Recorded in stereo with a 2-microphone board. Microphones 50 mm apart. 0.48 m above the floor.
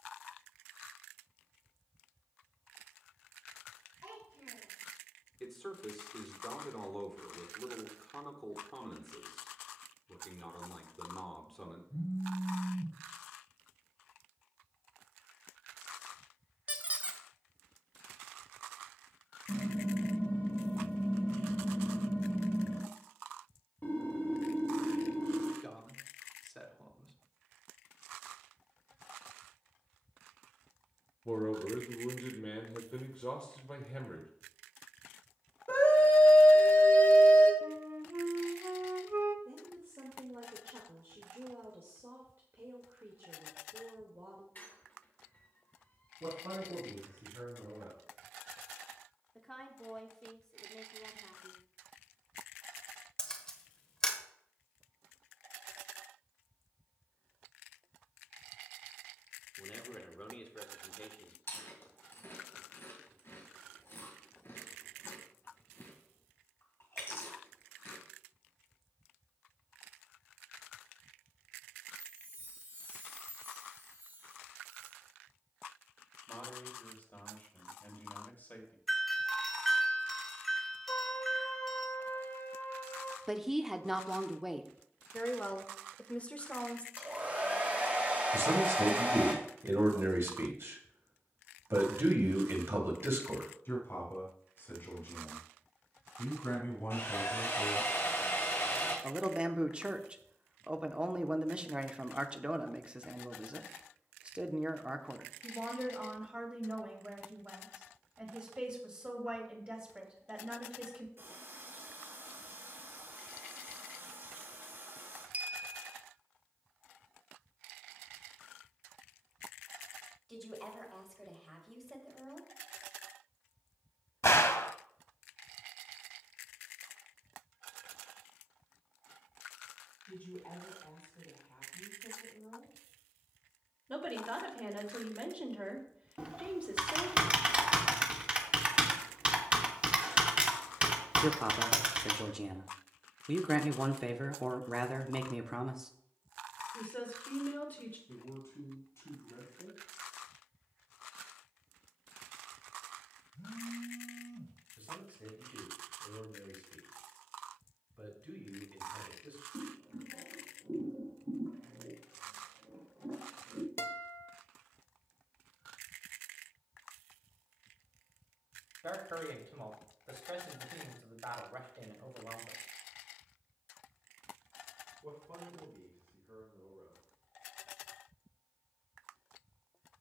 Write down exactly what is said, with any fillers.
Its surface is dotted all over with little conical prominences, looking not unlike the knobs on an... Gone. Set homes. Moreover, the wounded man has been exhausted by hemorrhage. Something like a chuckle, she drew out a soft, pale creature with four waddles. What kind will be to see her in the world? The kind boy thinks it would make me unhappy. Whenever an erroneous representation is moderate your astonishment and do not excite you. But he had not long to wait. Very well. If Mister Stallings... To some extent you do, in ordinary speech. But do you in public discourse? Dear Papa, said Georgiana, will you grant me one favor for... A little bamboo church, open only when the missionary from Archidona makes his annual visit, stood near our quarter. He wandered on, hardly knowing where he went, and his face was so white and desperate that none of his... Com- Did you ever ask her to have you, said the Earl? Did you ever ask her to have you, said the Earl? Nobody thought of Hannah until you mentioned her. James is so... Dear Papa, said Georgiana, will you grant me one favor, or rather, make me a promise? He says female teach... The word too, too dreadful? To some extent you do, in ordinary speech. But do you in public discourse? Dark hurry and tumult, the stress and fatigues of the battle rushed in and overwhelmed them. What fun it will be to see her on the low road.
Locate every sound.
4.0 s a child speaking: 80° right, 5.5 m
5.4 s a man speaking: 5° left (ahead or behind), 1.7 m
11.9 s a phone buzzing: 65° left (ahead or behind), 4.5 m
16.7 s a squeak: 30° right (ahead or behind), 0.6 m
19.5 s typing on a keyboard: 40° left (ahead or behind), 4 m
25.6 s a man speaking: centre (ahead or behind), 1.5 m
31.2 s a man speaking: 20° left (ahead or behind), 1.1 m
35.7 s a scream: 45° left (ahead or behind), 2 m
37.6 s a flute: 45° right (ahead or behind), 0.7 m
39.5 s a woman speaking: 55° right (ahead or behind), 1.7 m
44.5 s a squeak: 45° left (ahead or behind), 3 m
46.2 s a man speaking: 75° right (ahead or behind), 5.5 m
49.4 s a woman speaking: 15° left (ahead or behind), 1.1 m
53.2 s a camera shutter: 10° left (ahead or behind), 1.4 m
59.6 s a man speaking: 30° left (ahead or behind), 1.2 m
61.5 s chewing: 60° left (ahead or behind), 2.5 m
67.0 s a finger snap: 10° right (ahead or behind), 1.7 m
72.0 s a chime: 60° right (ahead or behind), 5.5 m
76.3 s a man speaking: 40° left (ahead or behind), 2 m
78.9 s a doorbell: centre (ahead or behind), 1.7 m
80.9 s a trumpet: 60° left (ahead or behind), 1.3 m
83.3 s a woman speaking: 10° right (ahead or behind), 0.7 m
85.1 s a woman speaking: 30° left (ahead or behind), 1.1 m
87.0 s a hair dryer: 30° right (ahead or behind), 3.5 m
88.3 s a man speaking: 65° right (ahead or behind), 2.5 m
93.7 s a man speaking: 55° left (ahead or behind), 5.5 m
96.9 s sawing: 60° left (ahead or behind), 5 m
99.0 s a man speaking: 20° right (ahead or behind), 0.8 m
105.4 s a woman speaking: 30° right (ahead or behind), 2.5 m
111.2 s a running tap: 60° right (ahead or behind), 5.5 m
115.3 s a clink: 30° right (ahead or behind), 0.6 m
120.3 s a woman speaking: 5° left (ahead or behind), 2.5 m
124.2 s a gunshot: 70° left (ahead or behind), 0.6 m
130.1 s a woman speaking: 35° left (ahead or behind), 3.5 m
133.9 s a woman speaking: 30° right (ahead or behind), 1.8 m
136.2 s typing on a keyboard: 20° right (ahead or behind), 1.2 m
141.2 s a man speaking: 10° right (ahead or behind), 0.7 m
146.7 s a woman speaking: 35° left (ahead or behind), 2.0 m
148.1 s a man speaking: 75° left (ahead or behind), 5 m
153.3 s a phone buzzing: 80° left, 1.7 m
154.8 s a man speaking: 40° right (ahead or behind), 3.5 m
159.5 s boiling: 55° right (ahead or behind), 5 m
163.8 s a guitar: 50° left (ahead or behind), 0.5 m
168.8 s a man speaking: 65° right (ahead or behind), 2.5 m
175.0 s a man speaking: 60° right (ahead or behind), 3.5 m